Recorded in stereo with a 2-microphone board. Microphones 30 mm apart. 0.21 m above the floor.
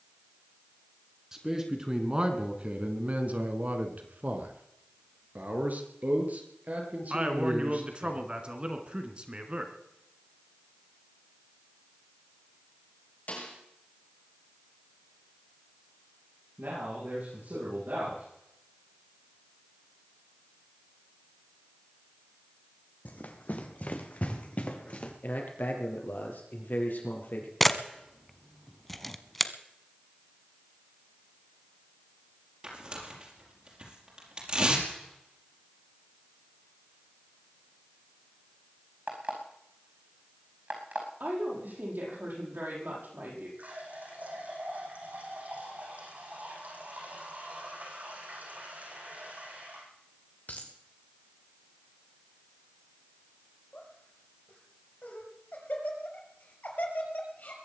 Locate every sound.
1.3 s a man speaking: 15° right (ahead or behind), 2.5 m; by 8.1 s 50° right (ahead or behind), 5 m
7.1 s a man speaking: 35° right (ahead or behind), 2 m
13.3 s a snare drum: 60° left (ahead or behind), 7 m
16.6 s a man speaking: 80° right, 10 m
23.1 s running footsteps: 60° left (ahead or behind), 2.5 m; by 25.1 s 45° left (ahead or behind), 3.5 m
25.2 s a man speaking: 75° left (ahead or behind), 4.5 m
27.6 s a camera shutter: 5° left (ahead or behind), 1.0 m
32.6 s tearing paper: 30° right (ahead or behind), 4 m
39.1 s an alarm clock: 55° right (ahead or behind), 5 m
41.2 s a woman speaking: 80° right, 7.5 m
43.6 s a running tap: 60° right (ahead or behind), 6.5 m
50.5 s a dropped coin: 65° left (ahead or behind), 3 m
53.7 s laughter: 60° left (ahead or behind), 5.5 m